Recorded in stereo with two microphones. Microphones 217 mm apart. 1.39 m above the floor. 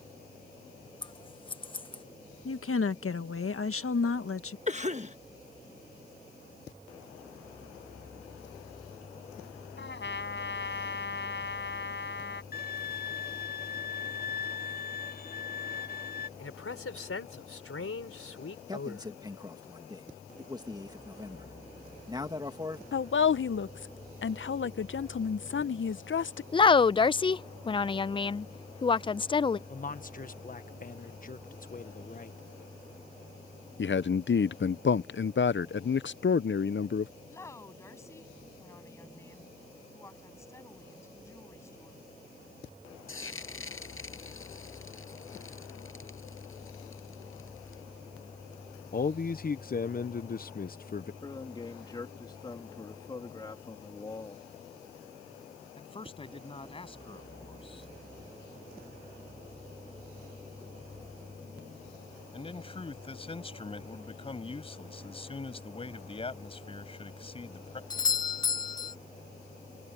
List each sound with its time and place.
1.0 s scissors: 25° left (ahead or behind)
2.5 s a woman speaking: 85° left
4.7 s a cough: 30° right (ahead or behind)
9.8 s a trumpet: 55° left (ahead or behind)
12.5 s a violin: 45° left (ahead or behind)
16.4 s a man speaking: 85° left
18.7 s a man speaking: 20° right (ahead or behind)
22.9 s a woman speaking: 65° left (ahead or behind)
26.5 s a woman speaking: 25° left (ahead or behind)
29.7 s a man speaking: 40° left (ahead or behind)
33.8 s a man speaking: 60° left (ahead or behind)
37.3 s a woman speaking: 10° left (ahead or behind)
43.1 s frying: 70° left (ahead or behind)
48.9 s a man speaking: 40° left (ahead or behind)
51.2 s a man speaking: 20° left (ahead or behind)
55.8 s a man speaking: 25° left (ahead or behind)
62.3 s a man speaking: 25° left (ahead or behind)
67.9 s a doorbell: 20° left (ahead or behind)